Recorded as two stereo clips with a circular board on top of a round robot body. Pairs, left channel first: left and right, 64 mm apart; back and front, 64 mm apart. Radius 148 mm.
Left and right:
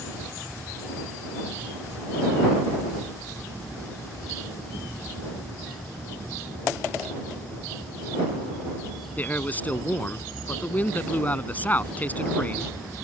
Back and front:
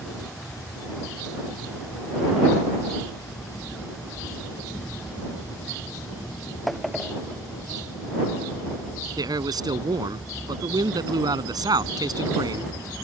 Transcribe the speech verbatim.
The air was still warm, but the wind that blew out of the south tasted of rain.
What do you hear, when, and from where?
9.2 s a man speaking: 25° left